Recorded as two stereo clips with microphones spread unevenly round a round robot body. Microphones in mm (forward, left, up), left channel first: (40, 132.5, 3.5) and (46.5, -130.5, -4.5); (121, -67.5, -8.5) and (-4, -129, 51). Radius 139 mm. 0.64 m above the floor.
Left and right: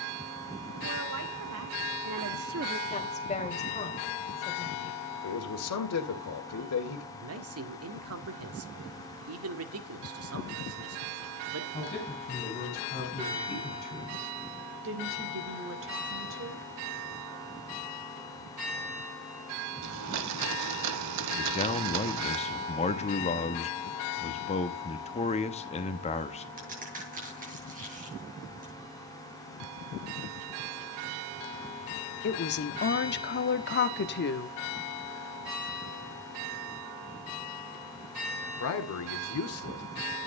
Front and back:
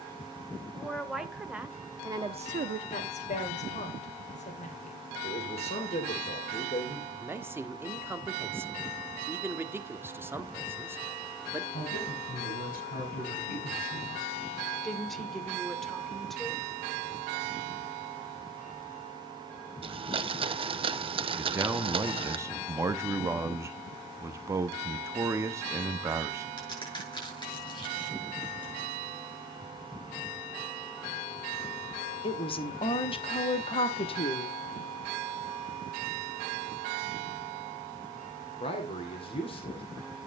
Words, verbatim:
Or why cravat? And I'm assuming that's Baron's fault, said Matthew. It was with some difficulty that he... It may seem incomprehensible, even ridiculous to some persons, but... How differently the words carved over Pikachu. Didn't he give you a talking to? The downrightness of Marjorie Roggs was both notorious and embarrassing. It was an orange-colored cockatoo. Bribery is useless.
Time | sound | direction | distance
0.7 | a woman speaking | 60° right | 3.5 m
2.9 | a woman speaking | 25° left | 3 m
5.2 | a man speaking | 65° left | 2 m
7.1 | a man speaking | 65° right | 1.6 m
11.7 | a man speaking | 30° left | 7.5 m
14.8 | a woman speaking | 55° right | 2.5 m
19.8 | a blender | 115° right | 0.9 m
21.4 | a man speaking | 105° left | 1.0 m
26.6 | a crack | 30° right | 8.5 m
32.2 | a woman speaking | 45° left | 1.2 m
38.6 | a man speaking | 65° left | 1.9 m